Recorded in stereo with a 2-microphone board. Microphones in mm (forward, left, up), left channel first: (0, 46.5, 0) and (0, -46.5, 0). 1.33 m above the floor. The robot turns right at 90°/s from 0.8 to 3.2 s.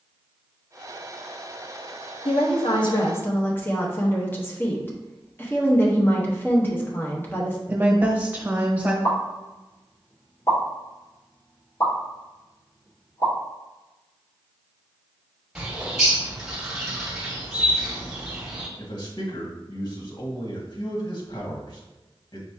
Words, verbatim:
He let his eyes rest on Alexey Alexandrovitch's feet, feeling that he might offend his client by this. In my best times I'm If a speaker uses only a few of his powers, it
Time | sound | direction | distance
2.2 | a woman speaking | 70° left | 1.2 m
7.7 | a woman speaking | 15° right (ahead or behind) | 1.2 m
9.0 | a pop | 35° left (ahead or behind) | 2 m
15.6 | a bird | 5° right (ahead or behind) | 2 m
18.8 | a man speaking | 55° left (ahead or behind) | 1.5 m